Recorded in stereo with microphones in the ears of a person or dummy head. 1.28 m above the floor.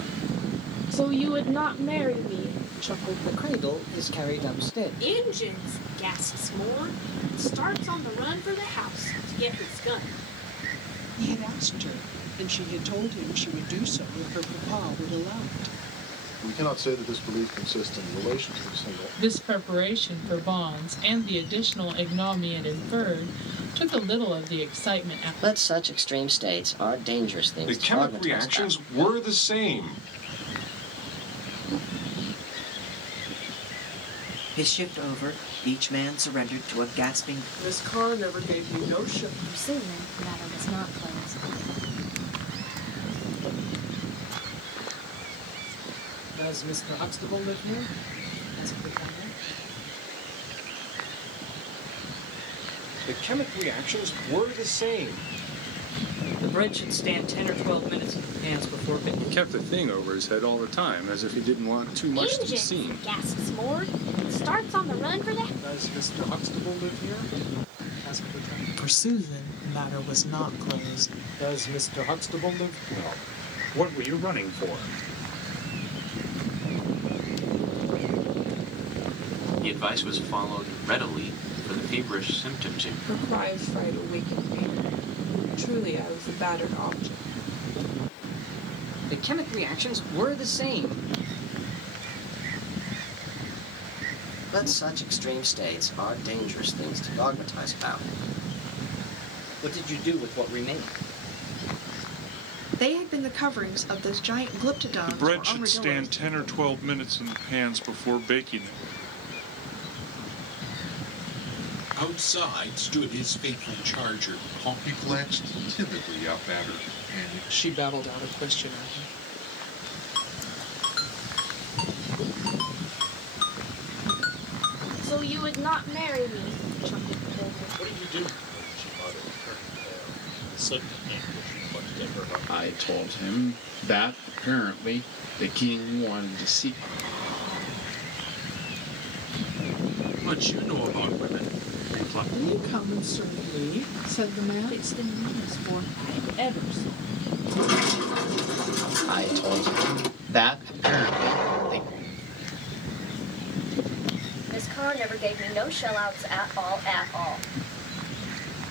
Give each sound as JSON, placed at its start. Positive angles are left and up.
{"t": 0.9, "sound": "a woman speaking", "side_deg": 0, "distance_m": 0.6}
{"t": 3.3, "sound": "a man speaking", "side_deg": 20, "distance_m": 0.7}
{"t": 5.0, "sound": "a woman speaking", "side_deg": 70, "distance_m": 1.4}
{"t": 11.2, "sound": "a woman speaking", "side_deg": -30, "distance_m": 0.7}
{"t": 16.4, "sound": "a man speaking", "side_deg": 25, "distance_m": 1.3}
{"t": 19.2, "sound": "a woman speaking", "side_deg": -25, "distance_m": 0.9}
{"t": 25.4, "sound": "a man speaking", "side_deg": -25, "distance_m": 0.7}
{"t": 27.7, "sound": "a man speaking", "side_deg": 30, "distance_m": 1.4}
{"t": 34.6, "sound": "a man speaking", "side_deg": 85, "distance_m": 1.4}
{"t": 37.6, "sound": "a woman speaking", "side_deg": 65, "distance_m": 1.7}
{"t": 39.4, "sound": "a woman speaking", "side_deg": 0, "distance_m": 1.2}
{"t": 46.4, "sound": "a woman speaking", "side_deg": 80, "distance_m": 1.1}
{"t": 53.1, "sound": "a man speaking", "side_deg": -30, "distance_m": 0.7}
{"t": 56.4, "sound": "a man speaking", "side_deg": 50, "distance_m": 0.9}
{"t": 59.2, "sound": "a man speaking", "side_deg": -70, "distance_m": 0.6}
{"t": 62.1, "sound": "a woman speaking", "side_deg": 5, "distance_m": 0.9}
{"t": 65.6, "sound": "a woman speaking", "side_deg": 15, "distance_m": 1.1}
{"t": 68.7, "sound": "a woman speaking", "side_deg": 80, "distance_m": 0.6}
{"t": 71.4, "sound": "a woman speaking", "side_deg": 35, "distance_m": 0.6}
{"t": 72.9, "sound": "a man speaking", "side_deg": 20, "distance_m": 1.1}
{"t": 79.6, "sound": "a man speaking", "side_deg": 5, "distance_m": 1.5}
{"t": 83.1, "sound": "a woman speaking", "side_deg": 60, "distance_m": 1.0}
{"t": 89.1, "sound": "a man speaking", "side_deg": -15, "distance_m": 0.8}
{"t": 94.5, "sound": "a man speaking", "side_deg": 75, "distance_m": 1.3}
{"t": 99.6, "sound": "a man speaking", "side_deg": 40, "distance_m": 0.9}
{"t": 102.8, "sound": "a woman speaking", "side_deg": -65, "distance_m": 0.7}
{"t": 105.1, "sound": "a man speaking", "side_deg": -65, "distance_m": 0.6}
{"t": 112.0, "sound": "a man speaking", "side_deg": 60, "distance_m": 1.5}
{"t": 114.8, "sound": "a man speaking", "side_deg": 60, "distance_m": 1.3}
{"t": 117.5, "sound": "a woman speaking", "side_deg": 40, "distance_m": 0.7}
{"t": 120.2, "sound": "a ringtone", "side_deg": 70, "distance_m": 1.4}
{"t": 125.0, "sound": "a woman speaking", "side_deg": 10, "distance_m": 0.9}
{"t": 127.8, "sound": "a man speaking", "side_deg": 25, "distance_m": 1.2}
{"t": 132.5, "sound": "a man speaking", "side_deg": 45, "distance_m": 0.7}
{"t": 136.8, "sound": "an explosion", "side_deg": 60, "distance_m": 1.7}
{"t": 140.2, "sound": "a man speaking", "side_deg": -60, "distance_m": 1.2}
{"t": 142.3, "sound": "a woman speaking", "side_deg": 40, "distance_m": 0.9}
{"t": 144.7, "sound": "a woman speaking", "side_deg": 35, "distance_m": 0.9}
{"t": 147.5, "sound": "a sliding door", "side_deg": 65, "distance_m": 1.1}
{"t": 149.1, "sound": "a man speaking", "side_deg": -15, "distance_m": 1.0}
{"t": 150.8, "sound": "an explosion", "side_deg": 45, "distance_m": 1.2}
{"t": 154.5, "sound": "a woman speaking", "side_deg": 5, "distance_m": 1.4}